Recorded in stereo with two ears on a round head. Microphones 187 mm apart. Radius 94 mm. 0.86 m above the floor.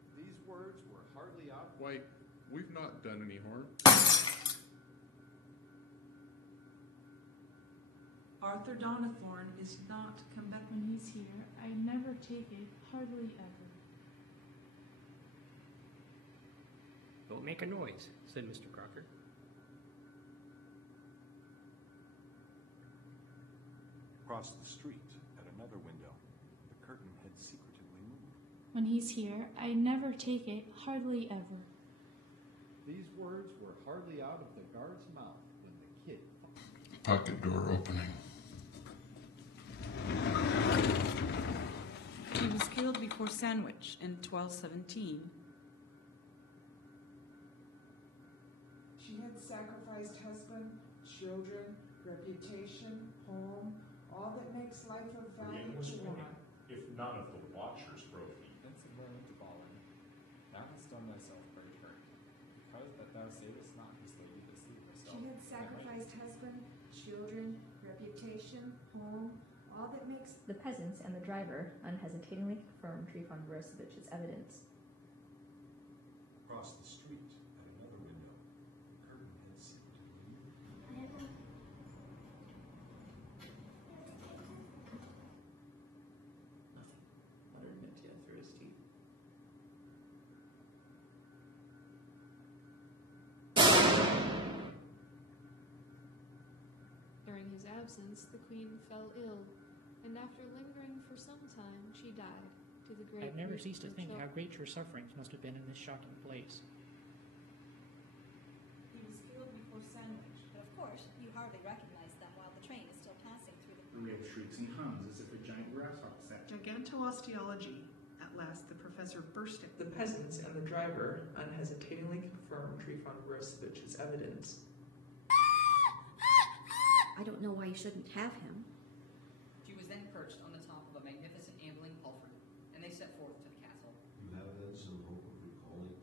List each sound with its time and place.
0.1 s a man speaking: 15° right (ahead or behind), 1.3 m; by 1.7 s centre (ahead or behind), 2.5 m
1.8 s a man speaking: 45° left (ahead or behind), 0.8 m
3.8 s breaking glass: 20° left (ahead or behind), 0.8 m
8.4 s a woman speaking: 65° right (ahead or behind), 1.7 m
10.7 s a woman speaking: 45° left (ahead or behind), 1.0 m
17.3 s a man speaking: 50° right (ahead or behind), 0.7 m
24.3 s a man speaking: 10° right (ahead or behind), 0.9 m
28.7 s a woman speaking: 30° right (ahead or behind), 0.7 m
32.9 s a man speaking: 45° right (ahead or behind), 0.8 m
36.6 s a sliding door: 50° left (ahead or behind), 0.5 m
42.4 s a woman speaking: 55° left (ahead or behind), 0.7 m
49.0 s a woman speaking: 25° left (ahead or behind), 1.7 m
55.4 s a man speaking: 5° right (ahead or behind), 4 m
58.6 s a man speaking: 25° left (ahead or behind), 1.4 m
65.0 s a woman speaking: 55° right (ahead or behind), 1.3 m
70.5 s a woman speaking: 10° right (ahead or behind), 0.9 m
76.5 s a man speaking: 55° right (ahead or behind), 3.5 m
80.6 s a child speaking: 5° right (ahead or behind), 6.5 m
86.7 s a woman speaking: 40° right (ahead or behind), 2.5 m
93.6 s a door slam: 25° right (ahead or behind), 1.5 m
97.3 s a woman speaking: 30° left (ahead or behind), 0.9 m
103.2 s a man speaking: 35° right (ahead or behind), 0.7 m
108.9 s a woman speaking: 15° right (ahead or behind), 3.5 m
110.5 s a woman speaking: 30° left (ahead or behind), 1.4 m
113.9 s a man speaking: 50° right (ahead or behind), 1.9 m
116.5 s a woman speaking: 65° left (ahead or behind), 1.6 m
119.8 s a woman speaking: 40° left (ahead or behind), 2 m
125.3 s a scream: 35° left (ahead or behind), 0.6 m
127.2 s a woman speaking: 45° right (ahead or behind), 0.8 m
129.7 s a man speaking: 40° left (ahead or behind), 2 m
134.2 s a man speaking: 15° left (ahead or behind), 6.5 m